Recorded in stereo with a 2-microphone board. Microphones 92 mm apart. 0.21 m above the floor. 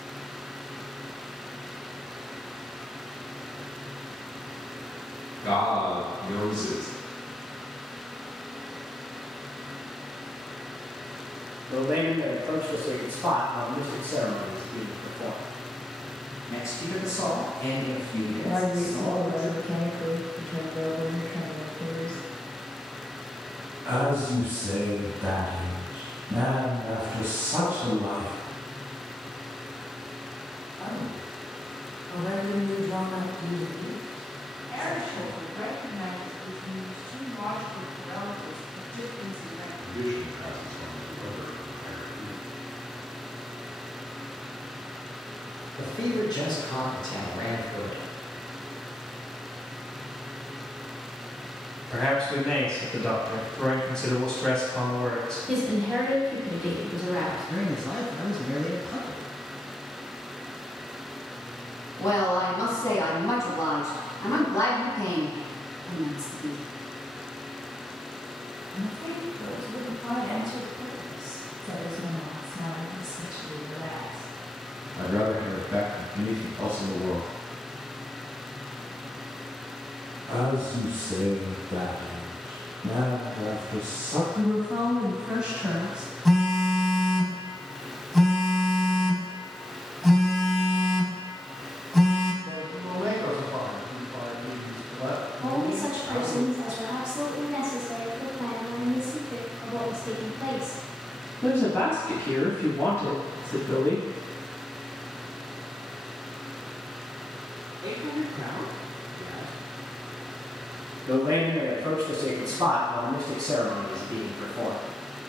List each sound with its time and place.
5.4 s a man speaking: 50° left (ahead or behind), 1.9 m
11.7 s a man speaking: 20° right (ahead or behind), 1.2 m
16.5 s a man speaking: 35° left (ahead or behind), 1.3 m
18.5 s a woman speaking: 15° left (ahead or behind), 1.1 m
23.9 s a man speaking: 20° right (ahead or behind), 1.3 m
30.8 s a woman speaking: 25° left (ahead or behind), 1.8 m
34.7 s a woman speaking: 20° left (ahead or behind), 1.6 m
39.8 s a man speaking: 40° right (ahead or behind), 2.0 m
45.8 s a man speaking: 55° left (ahead or behind), 1.8 m
51.9 s a man speaking: 10° left (ahead or behind), 1.1 m
55.5 s a woman speaking: 5° right (ahead or behind), 1.1 m
57.5 s a man speaking: 5° left (ahead or behind), 1.6 m
62.0 s a woman speaking: 40° left (ahead or behind), 1.2 m
68.7 s a woman speaking: 10° left (ahead or behind), 1.9 m
75.0 s a man speaking: 20° right (ahead or behind), 1.1 m
80.3 s a man speaking: 25° right (ahead or behind), 1.1 m
84.3 s a woman speaking: 10° right (ahead or behind), 1.0 m
86.2 s a phone buzzing: centre (ahead or behind), 0.6 m
92.4 s a man speaking: 35° right (ahead or behind), 1.9 m
95.4 s a woman speaking: 10° right (ahead or behind), 1.0 m
101.4 s a woman speaking: 25° left (ahead or behind), 1.3 m
107.8 s a man speaking: 45° right (ahead or behind), 2.0 m
111.1 s a man speaking: 45° right (ahead or behind), 1.6 m